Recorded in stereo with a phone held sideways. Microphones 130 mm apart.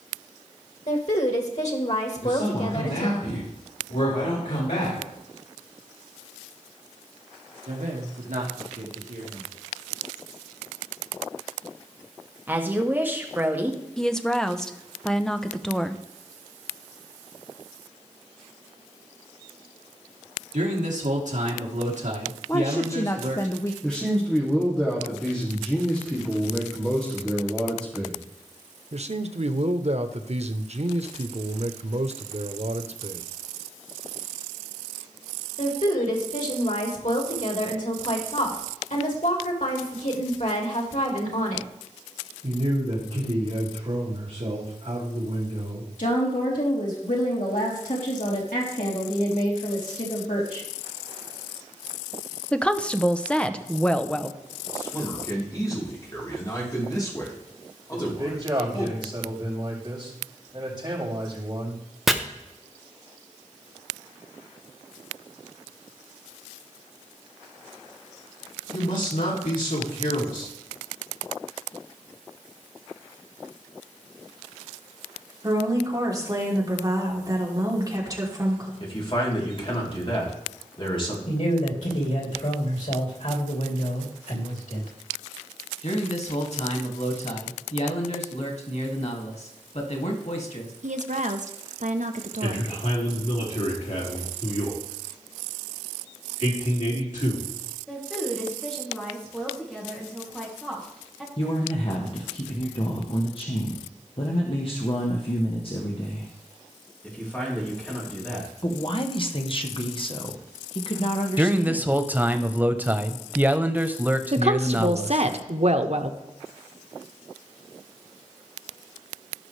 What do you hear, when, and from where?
0.9 s a woman speaking: 60° left (ahead or behind), 1.7 m
2.2 s a man speaking: 85° left, 5 m
7.7 s a man speaking: 70° right (ahead or behind), 1.9 m
12.5 s a woman speaking: 15° right (ahead or behind), 1.7 m
14.0 s a woman speaking: 5° left (ahead or behind), 0.7 m
20.5 s a man speaking: 70° right (ahead or behind), 3 m
22.5 s a woman speaking: 20° left (ahead or behind), 0.7 m
23.8 s a man speaking: 5° left (ahead or behind), 2.5 m
28.9 s a man speaking: 55° right (ahead or behind), 0.9 m
35.6 s a woman speaking: 75° left (ahead or behind), 3 m
42.4 s a man speaking: 50° right (ahead or behind), 3 m
46.0 s a woman speaking: 85° left, 3.5 m
52.5 s a woman speaking: 10° left (ahead or behind), 0.8 m
54.7 s a man speaking: 30° left (ahead or behind), 4 m
57.9 s a man speaking: 30° right (ahead or behind), 5.5 m
62.1 s chopping: centre (ahead or behind), 1.0 m
68.7 s a man speaking: 85° left, 3.5 m
75.4 s a woman speaking: 25° right (ahead or behind), 3 m
78.8 s a man speaking: 40° left (ahead or behind), 3.5 m
81.3 s a man speaking: 75° left (ahead or behind), 3 m
85.8 s a man speaking: 60° left (ahead or behind), 2.5 m
90.8 s a woman speaking: 65° right (ahead or behind), 1.0 m
92.4 s a man speaking: 80° left, 5 m
97.9 s a woman speaking: 5° left (ahead or behind), 2.5 m
101.4 s a man speaking: 45° left (ahead or behind), 1.4 m
107.0 s a man speaking: 10° left (ahead or behind), 3.5 m
108.6 s a man speaking: 40° left (ahead or behind), 1.3 m
111.4 s a man speaking: 15° right (ahead or behind), 0.9 m
114.3 s a woman speaking: 55° right (ahead or behind), 0.9 m